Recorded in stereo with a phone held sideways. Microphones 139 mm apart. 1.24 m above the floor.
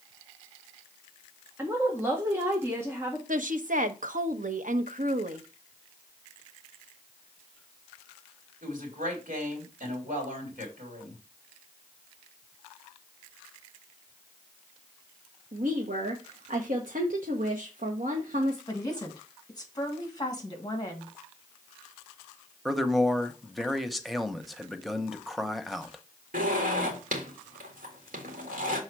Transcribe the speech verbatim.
And what a lovely idea to have it. So she said, coldly and cruelly. It was a great game and a well-earned victory. We were. I feel tempted to wish for one hummus. But it isn't. It's firmly fastened at one end. Furthermore, various ailments had begun to cry out.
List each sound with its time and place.
1.6 s a woman speaking: 15° right (ahead or behind), 1.3 m
3.3 s a woman speaking: 70° right (ahead or behind), 0.9 m
8.6 s a woman speaking: 75° right (ahead or behind), 3 m
15.5 s a woman speaking: 75° right (ahead or behind), 1.1 m
18.7 s a woman speaking: 30° left (ahead or behind), 1.9 m
22.6 s a man speaking: centre (ahead or behind), 0.9 m
26.3 s a zipper: 85° right, 2 m